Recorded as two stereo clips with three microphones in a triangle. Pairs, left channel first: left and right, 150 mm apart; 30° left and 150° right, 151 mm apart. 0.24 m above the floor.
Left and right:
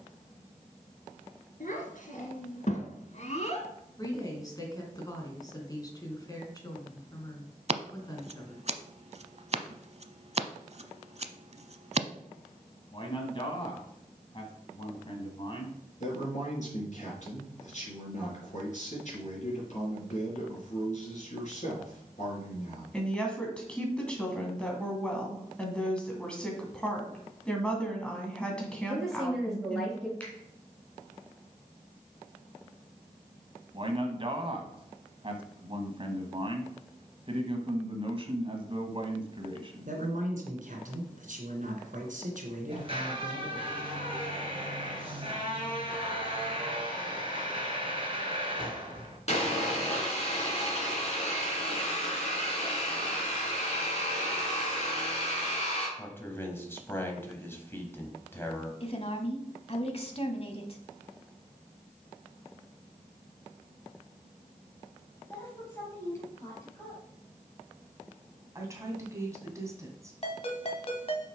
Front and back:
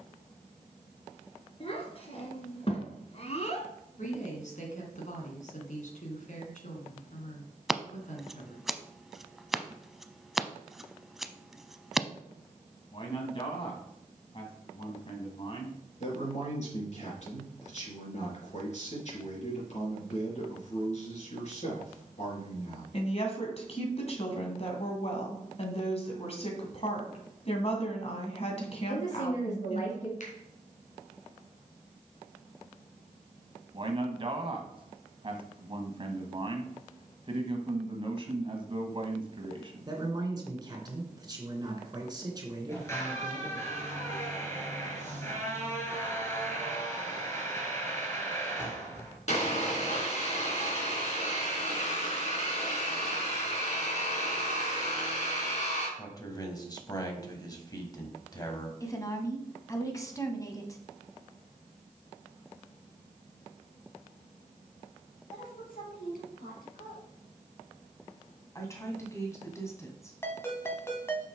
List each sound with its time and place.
1.6 s a child speaking: 75° left, 2.5 m; by 3.7 s 60° left, 1.5 m
4.0 s a woman speaking: 30° left, 2.5 m
7.7 s scissors: 60° right, 0.5 m
12.9 s a man speaking: 60° left, 2 m
16.0 s a man speaking: 60° left, 4.5 m
22.9 s a woman speaking: 10° left, 2 m
28.9 s a woman speaking: 5° left, 4.5 m
30.2 s a finger snap: 10° left, 2.5 m
33.7 s a man speaking: 120° right, 1.3 m
39.9 s a man speaking: 90° right, 2.5 m
42.7 s a squeak: 40° right, 3 m
49.3 s sawing: 60° left, 3.5 m
56.0 s a man speaking: 35° left, 1.5 m
58.8 s a woman speaking: 85° left, 1.3 m
65.3 s a woman speaking: 20° left, 4.5 m
68.5 s a woman speaking: 30° right, 2 m
70.2 s a ringtone: 95° left, 1.3 m